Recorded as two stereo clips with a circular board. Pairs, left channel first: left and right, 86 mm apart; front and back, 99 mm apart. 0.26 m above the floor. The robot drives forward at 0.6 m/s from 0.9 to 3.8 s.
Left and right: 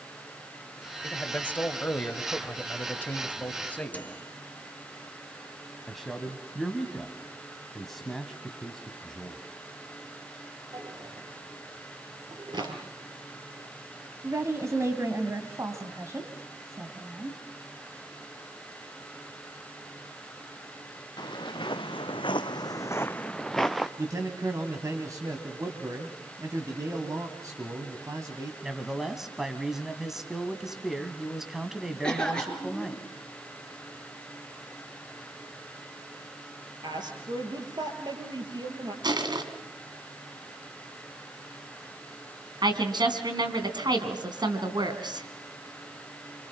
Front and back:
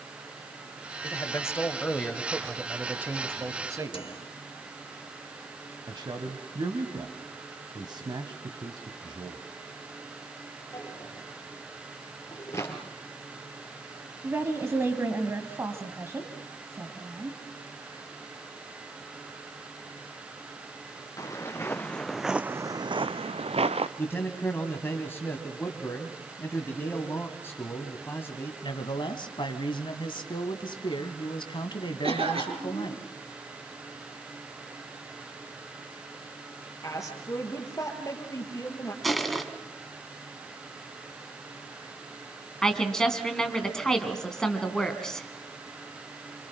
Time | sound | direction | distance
1.0 | a man speaking | 30° left | 1.4 m
3.9 | a microwave | 20° left | 3.5 m
5.9 | a man speaking | straight behind | 1.7 m
10.7 | a drawer | 60° right | 3.5 m
14.2 | a woman speaking | 125° right | 2.0 m
21.2 | footsteps | 60° left | 1.7 m
24.0 | a man speaking | 60° right | 1.8 m
28.6 | a man speaking | 5° right | 1.7 m
32.0 | a cough | 170° left | 5.5 m
36.8 | a woman speaking | 55° right | 5 m
39.0 | crushing | 90° right | 2 m
42.6 | a woman speaking | 85° right | 2.5 m